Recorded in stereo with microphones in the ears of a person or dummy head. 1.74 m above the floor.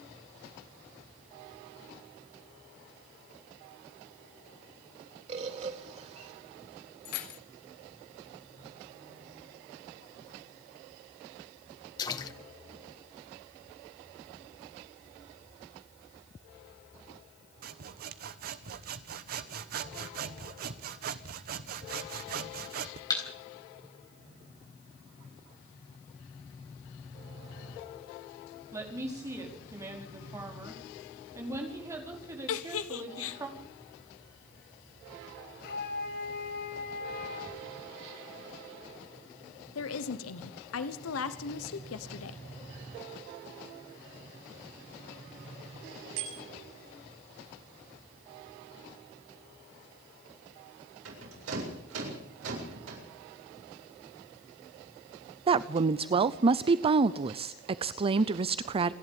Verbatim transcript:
"Let me see it," commanded the farmer, and when he had looked at it carefully, he cried. "There isn't any. I used the last in the soup yesterday." "That woman's wealth must be boundless," exclaimed aristocratic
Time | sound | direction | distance
5.3 | a bird | 40° right (ahead or behind) | 3.5 m
7.0 | keys jangling | 55° left (ahead or behind) | 1.7 m
12.0 | a splash | 25° left (ahead or behind) | 1.7 m
17.6 | sawing | 55° right (ahead or behind) | 1.2 m
23.1 | a thud | 20° left (ahead or behind) | 4 m
28.7 | a woman speaking | 20° right (ahead or behind) | 4.5 m
32.5 | a giggle | 80° left | 1.2 m
35.6 | a flute | 55° left (ahead or behind) | 3.5 m
39.8 | a woman speaking | 90° left | 1.1 m
46.2 | a bicycle bell | 60° right (ahead or behind) | 9 m
51.0 | a rattle | 85° right | 7.5 m
55.5 | a woman speaking | 30° right (ahead or behind) | 0.6 m